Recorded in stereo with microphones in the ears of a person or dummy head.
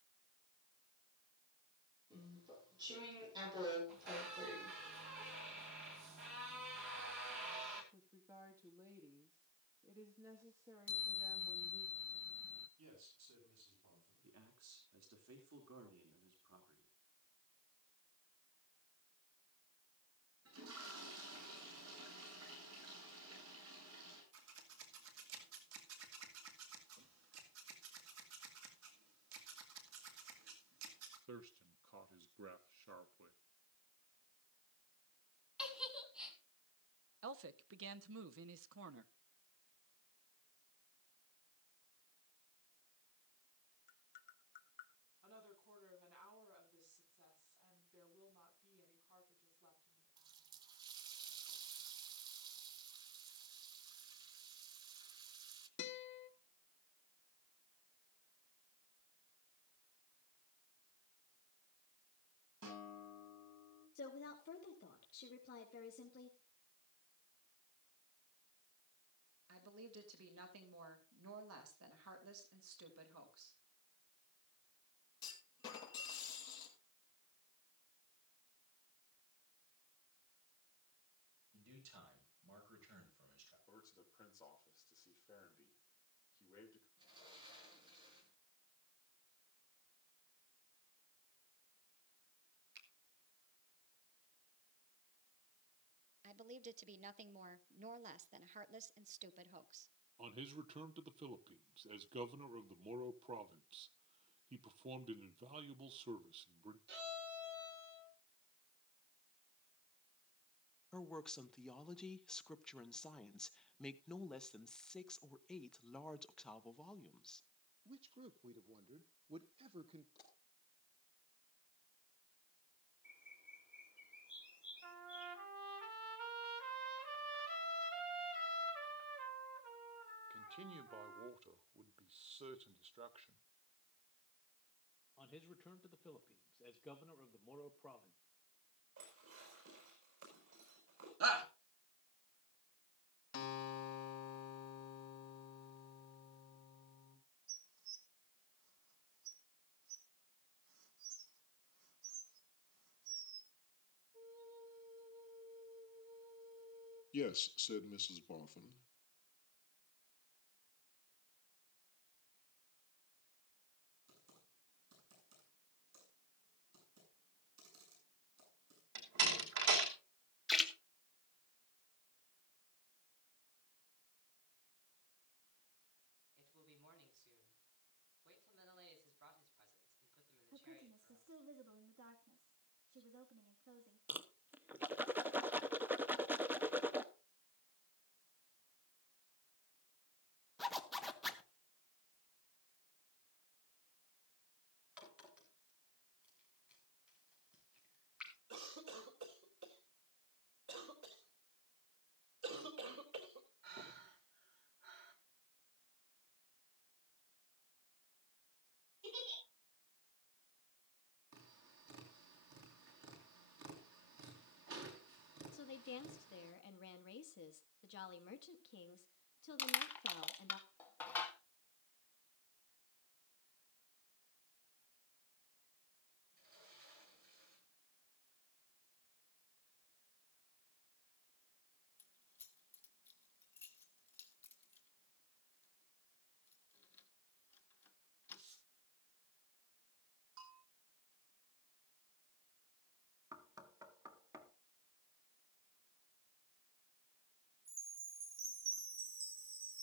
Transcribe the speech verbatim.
Mm, Chewing Apple Part three. With regard to ladies, it is necessary for them when we. Yes, said Missus Bonfim. He acts as the faithful guardian of his property. Thurston caught his breath sharply. Elphick began to move in his corner. Another quarter of an hour of this success, and there will not be any cartridges left in his eye. So without further thought, she replied very simply, I believed it to be nothing more nor less than a heartless and stupid hoax. In due time, Mark returned from his trap. Over to the Prince office to see Ferrenby. He waved a... I believed it to be nothing more nor less than a heartless and stupid hoax. On his return to the Philippines as governor of the Moro province, he performed an invaluable service in Britain. Her works on theology, scripture, and science make no less than six or eight large octavo volumes. Which group, we'd have wondered, would ever con... Continue by water would be certain destruction. On his return to the Philippines as governor of the Moro province. Ah! Yes, said Missus Bonfim. It will be morning soon. Wait till Menelaus has brought his presents and put them in the chariot. Her prettiness was still visible in the darkness. She was opening and closing. So they danced there and ran races, the jolly merchant kings, till the night fell and...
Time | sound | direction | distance
2.1 | chewing | 20° right (ahead or behind) | 10 m
3.9 | a squeak | 65° right (ahead or behind) | 2.5 m
7.9 | a woman speaking | 15° right (ahead or behind) | 1.8 m
10.9 | a chime | 10° left (ahead or behind) | 0.9 m
12.8 | a man speaking | 80° right | 7 m
14.2 | a man speaking | 70° right (ahead or behind) | 2.5 m
20.4 | a toilet flushing | 80° right | 8 m
24.3 | scissors | 80° right | 2.5 m
31.3 | a man speaking | 65° right (ahead or behind) | 0.7 m
35.6 | a giggle | centre (ahead or behind) | 2.5 m
37.2 | a man speaking | 70° right (ahead or behind) | 1.0 m
43.9 | tapping | 50° left (ahead or behind) | 1.7 m
45.2 | a woman speaking | 60° right (ahead or behind) | 9 m
50.2 | a running tap | 20° right (ahead or behind) | 1.0 m
55.8 | a guitar | 65° left (ahead or behind) | 1.4 m
62.6 | a guitar | 70° right (ahead or behind) | 9 m
64.0 | a woman speaking | 50° left (ahead or behind) | 3 m
69.5 | a woman speaking | 80° right | 3 m
75.2 | a clunk | 25° left (ahead or behind) | 5.5 m
81.5 | a man speaking | 70° right (ahead or behind) | 5.5 m
83.7 | a man speaking | 20° left (ahead or behind) | 2.5 m
87.0 | a sliding door | 20° right (ahead or behind) | 5.5 m
92.8 | a finger snap | 55° right (ahead or behind) | 2.5 m
96.2 | a woman speaking | 40° right (ahead or behind) | 0.9 m
100.2 | a man speaking | 30° right (ahead or behind) | 0.6 m
106.9 | a violin | 60° right (ahead or behind) | 9.5 m
110.9 | a woman speaking | 5° left (ahead or behind) | 1.2 m
117.8 | a man speaking | 30° right (ahead or behind) | 0.8 m
120.2 | a pop | 20° left (ahead or behind) | 6 m
123.0 | a bird | 10° right (ahead or behind) | 7.5 m
124.8 | a trumpet | 50° right (ahead or behind) | 2.5 m
130.3 | a man speaking | 25° right (ahead or behind) | 1.1 m
135.2 | a man speaking | 5° left (ahead or behind) | 1.3 m
139.0 | dishes clattering | 70° right (ahead or behind) | 5 m
141.2 | a shout | 85° right | 2.5 m
143.3 | a guitar | 65° left (ahead or behind) | 4.5 m
147.5 | dishes clattering | 65° right (ahead or behind) | 1.8 m
154.1 | a flute | 40° right (ahead or behind) | 2 m
157.1 | a man speaking | 45° left (ahead or behind) | 1.6 m
164.1 | typing on a keyboard | 85° right | 7 m
168.9 | a door slam | 55° right (ahead or behind) | 2.5 m
170.5 | a splash | centre (ahead or behind) | 1.6 m
176.4 | a man speaking | 60° right (ahead or behind) | 4.5 m
180.5 | a woman speaking | 65° right (ahead or behind) | 1.5 m
184.1 | a whoosh | 10° right (ahead or behind) | 0.9 m
190.6 | a zipper | centre (ahead or behind) | 1.3 m
195.0 | a crack | 5° right (ahead or behind) | 7.5 m
198.5 | a cough | 65° right (ahead or behind) | 3 m
203.6 | breathing | 55° right (ahead or behind) | 1.9 m
209.0 | a giggle | 70° right (ahead or behind) | 8 m
211.3 | tapping | 60° right (ahead or behind) | 2.5 m
215.5 | a woman speaking | 65° left (ahead or behind) | 1.1 m
219.6 | crushing | 15° left (ahead or behind) | 1.4 m
226.3 | a sliding door | 50° right (ahead or behind) | 9 m
232.0 | keys jangling | 15° left (ahead or behind) | 1.4 m
238.4 | tearing paper | 35° right (ahead or behind) | 8 m
240.4 | a bell | 70° right (ahead or behind) | 3.5 m
243.3 | knocking | 15° right (ahead or behind) | 1.6 m
247.7 | a chime | 30° right (ahead or behind) | 10 m